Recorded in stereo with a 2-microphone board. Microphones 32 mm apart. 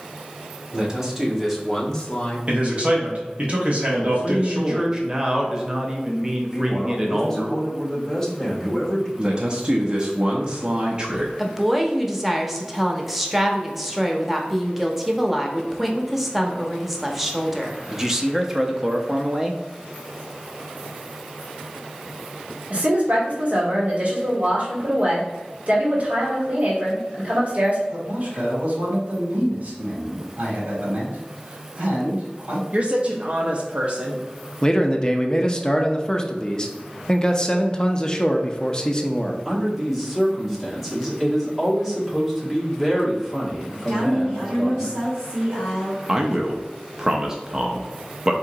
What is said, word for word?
Let us do this one slide. In his excitement, he took his hand off Dick's shoulder. Church now does not even mean freeing in an altar. Let us do this one slide trick. A boy who desires to tell an extravagant story without being guilty of a lie would point with his thumb over his left shoulder. Did you see her throw the chloroform away? As soon as breakfast was over and the dishes were washed and put away, Debbie would tie on a clean apron and come upstairs. Lamoshka was one of the meanest men I have ever met. And quite... You're such an honest person. Later in the day, we made a start on the first of these and got seven tons ashore before ceasing work. Under these circumstances, it is always supposed to be very funny. Down in the uttermost South Sea Isle. I will, promised Tom.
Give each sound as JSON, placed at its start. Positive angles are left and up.
{"t": 0.7, "sound": "a man speaking", "side_deg": -25, "distance_m": 1.5}
{"t": 2.5, "sound": "a man speaking", "side_deg": -40, "distance_m": 1.4}
{"t": 4.1, "sound": "a man speaking", "side_deg": -20, "distance_m": 0.8}
{"t": 6.5, "sound": "a man speaking", "side_deg": 15, "distance_m": 1.1}
{"t": 9.2, "sound": "a man speaking", "side_deg": -30, "distance_m": 0.6}
{"t": 11.4, "sound": "a woman speaking", "side_deg": -5, "distance_m": 0.8}
{"t": 17.9, "sound": "a man speaking", "side_deg": -15, "distance_m": 0.5}
{"t": 22.7, "sound": "a woman speaking", "side_deg": -45, "distance_m": 1.9}
{"t": 27.9, "sound": "a man speaking", "side_deg": -55, "distance_m": 2.0}
{"t": 32.7, "sound": "a woman speaking", "side_deg": -40, "distance_m": 0.7}
{"t": 34.6, "sound": "a man speaking", "side_deg": 20, "distance_m": 0.6}
{"t": 39.5, "sound": "a man speaking", "side_deg": -5, "distance_m": 1.5}
{"t": 43.9, "sound": "a woman speaking", "side_deg": -10, "distance_m": 2.0}
{"t": 46.1, "sound": "a man speaking", "side_deg": -15, "distance_m": 0.5}